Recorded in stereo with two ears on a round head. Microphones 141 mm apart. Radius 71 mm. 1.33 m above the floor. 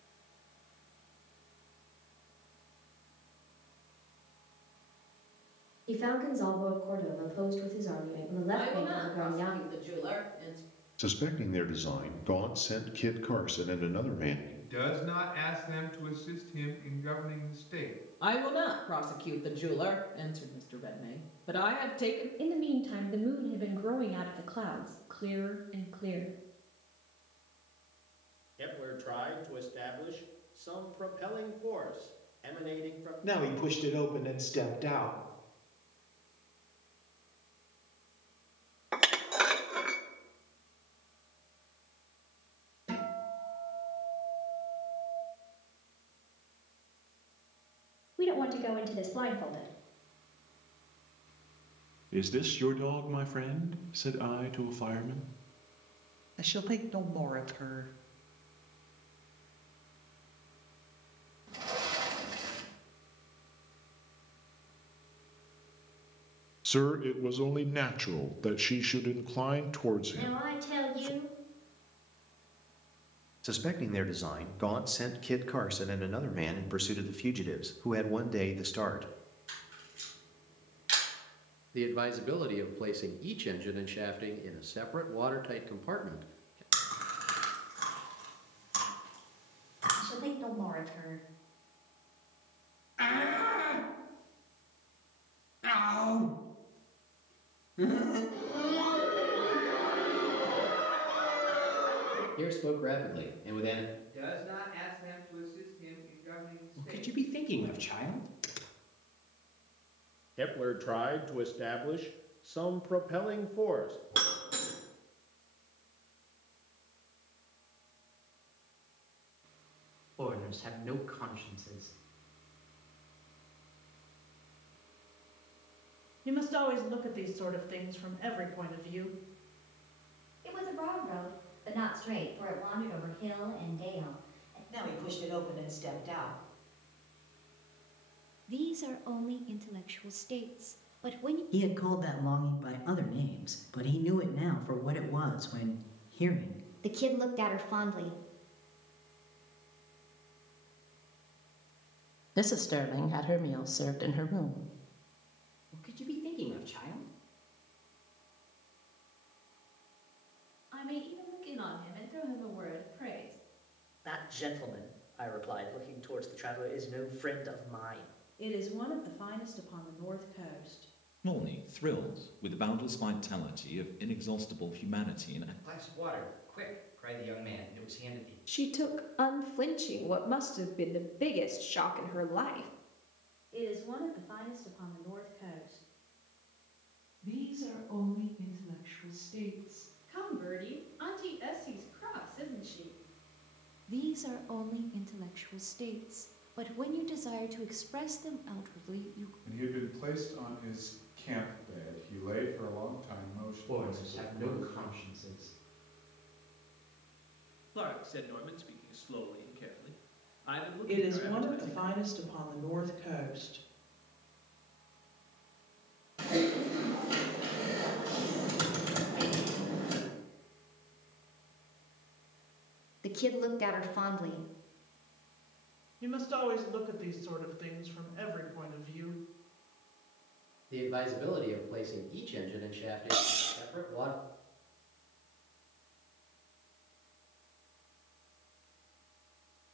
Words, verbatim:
He found Gonzalo of Cordova posed with his army on the left I will bank of the not Guadiana. prosecute the jeweler. And Suspecting their design, God sent Kit Carson and another man. He does not ask them to assist him in governing the state. I will not prosecute the jeweler, answered Mister Redmayne, but I have taken... In the meantime, the moon had been growing out of the clouds, clearer and clearer. Kepler tried to establish some propelling force emanating from... Now he pushed it open and stepped out. We don't want to go into this blindfolded. Is this your dog, my friend? Said I to a fireman. I shall take no more of her. Sir, it was only natural that she should incline towards him. Now I tell you... Suspecting their design, Gaunt sent Kit Carson and another man in pursuit of the fugitives, who had one day the start. The advisability of placing each engine and shafting in a separate watertight compartment. I shall think no more of her. Here spoke rapidly, and with an... Does not ask them to assist him in governing the state. What could you be thinking of, child? Kepler tried to establish some propelling force. Foreigners have no consciences. You must always look at these sort of things from every point of view. It was a broad road, but not straight, for it wandered over hill and dale. Now he pushed it open and stepped out. These are only intellectual states, but when he... He had called that longing by other names, but he knew it now for what it was when, hearing... The kid looked at her fondly. Missus Sterling had her meal served in her room. What could you be thinking of, child? I may even look in on him and throw him a word of praise. That gentleman, I replied, looking towards the traveller, is no friend of mine. It is one of the finest upon the north coast. Morley thrilled with the boundless vitality of inexhaustible humanity and... A glass of water, quick, cried the young man, and it was handed to him. She took unflinching what must have been the biggest shock in her life. It is one of the finest upon the north coast. These are only intellectual states. Come, Bertie, Auntie Essie's cross, isn't she? These are only intellectual states, but when you desire to express them outwardly, you... When he had been placed on his camp bed, he lay for a long time motionless. Foreigners have no consciences. Clark, said Norman, speaking slowly and carefully. I have been looking It is one of the finest upon the north coast. The kid looked at her fondly. You must always look at these sort of things from every point of view. The advisability of placing each engine and shaft in a separate water...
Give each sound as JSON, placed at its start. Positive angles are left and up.
{"t": 5.9, "sound": "a woman speaking", "side_deg": -65, "distance_m": 4.5}
{"t": 8.5, "sound": "a woman speaking", "side_deg": -25, "distance_m": 5.0}
{"t": 11.0, "sound": "a man speaking", "side_deg": 45, "distance_m": 0.7}
{"t": 14.4, "sound": "a man speaking", "side_deg": 75, "distance_m": 1.9}
{"t": 18.2, "sound": "a woman speaking", "side_deg": 30, "distance_m": 0.8}
{"t": 22.4, "sound": "a woman speaking", "side_deg": -30, "distance_m": 0.8}
{"t": 28.6, "sound": "a man speaking", "side_deg": -50, "distance_m": 1.8}
{"t": 33.2, "sound": "a man speaking", "side_deg": 45, "distance_m": 1.4}
{"t": 38.9, "sound": "dishes clattering", "side_deg": -5, "distance_m": 0.5}
{"t": 42.9, "sound": "a guitar", "side_deg": -35, "distance_m": 4.0}
{"t": 48.2, "sound": "a woman speaking", "side_deg": 25, "distance_m": 1.6}
{"t": 52.1, "sound": "a man speaking", "side_deg": -55, "distance_m": 0.8}
{"t": 56.4, "sound": "a woman speaking", "side_deg": -55, "distance_m": 0.7}
{"t": 61.5, "sound": "a sliding door", "side_deg": -25, "distance_m": 0.6}
{"t": 66.7, "sound": "a man speaking", "side_deg": 0, "distance_m": 0.6}
{"t": 70.1, "sound": "a woman speaking", "side_deg": -80, "distance_m": 2.5}
{"t": 73.4, "sound": "a man speaking", "side_deg": 0, "distance_m": 0.7}
{"t": 79.5, "sound": "a camera shutter", "side_deg": -85, "distance_m": 4.0}
{"t": 81.7, "sound": "a man speaking", "side_deg": -60, "distance_m": 0.7}
{"t": 86.7, "sound": "chewing", "side_deg": -75, "distance_m": 2.0}
{"t": 90.0, "sound": "a woman speaking", "side_deg": -30, "distance_m": 4.0}
{"t": 93.0, "sound": "a shout", "side_deg": 65, "distance_m": 1.1}
{"t": 98.3, "sound": "laughter", "side_deg": 15, "distance_m": 1.8}
{"t": 102.4, "sound": "a man speaking", "side_deg": 35, "distance_m": 1.0}
{"t": 103.9, "sound": "a man speaking", "side_deg": -65, "distance_m": 3.0}
{"t": 106.8, "sound": "a woman speaking", "side_deg": 50, "distance_m": 1.1}
{"t": 108.4, "sound": "a finger snap", "side_deg": 80, "distance_m": 0.9}
{"t": 110.4, "sound": "a man speaking", "side_deg": 0, "distance_m": 0.5}
{"t": 114.1, "sound": "breaking glass", "side_deg": -75, "distance_m": 5.0}
{"t": 120.2, "sound": "a woman speaking", "side_deg": -10, "distance_m": 1.8}
{"t": 126.2, "sound": "a woman speaking", "side_deg": -50, "distance_m": 1.8}
{"t": 130.4, "sound": "a woman speaking", "side_deg": -50, "distance_m": 4.5}
{"t": 134.7, "sound": "a man speaking", "side_deg": -35, "distance_m": 4.0}
{"t": 138.5, "sound": "a woman speaking", "side_deg": -40, "distance_m": 0.7}
{"t": 141.5, "sound": "a man speaking", "side_deg": 75, "distance_m": 1.0}
{"t": 146.8, "sound": "a woman speaking", "side_deg": -40, "distance_m": 0.9}
{"t": 152.4, "sound": "a woman speaking", "side_deg": 25, "distance_m": 0.6}
{"t": 155.7, "sound": "a woman speaking", "side_deg": 5, "distance_m": 1.1}
{"t": 160.7, "sound": "a woman speaking", "side_deg": -80, "distance_m": 4.0}
{"t": 164.1, "sound": "a man speaking", "side_deg": 5, "distance_m": 1.5}
{"t": 168.4, "sound": "a woman speaking", "side_deg": 20, "distance_m": 1.2}
{"t": 171.2, "sound": "a man speaking", "side_deg": 55, "distance_m": 0.7}
{"t": 175.6, "sound": "a man speaking", "side_deg": -80, "distance_m": 3.0}
{"t": 178.5, "sound": "a woman speaking", "side_deg": 50, "distance_m": 1.0}
{"t": 183.5, "sound": "a woman speaking", "side_deg": -15, "distance_m": 2.5}
{"t": 187.2, "sound": "a woman speaking", "side_deg": -80, "distance_m": 2.5}
{"t": 190.1, "sound": "a woman speaking", "side_deg": -85, "distance_m": 5.0}
{"t": 193.9, "sound": "a woman speaking", "side_deg": -20, "distance_m": 0.8}
{"t": 199.4, "sound": "a man speaking", "side_deg": -35, "distance_m": 3.5}
{"t": 203.7, "sound": "a woman speaking", "side_deg": -80, "distance_m": 2.0}
{"t": 207.8, "sound": "a man speaking", "side_deg": 80, "distance_m": 1.4}
{"t": 210.9, "sound": "a woman speaking", "side_deg": -55, "distance_m": 3.0}
{"t": 216.2, "sound": "typing on a keyboard", "side_deg": -30, "distance_m": 3.5}
{"t": 223.0, "sound": "a woman speaking", "side_deg": 65, "distance_m": 0.9}
{"t": 226.0, "sound": "a woman speaking", "side_deg": -35, "distance_m": 2.0}
{"t": 230.7, "sound": "a man speaking", "side_deg": -85, "distance_m": 3.5}
{"t": 233.1, "sound": "cutlery clinking", "side_deg": -35, "distance_m": 0.6}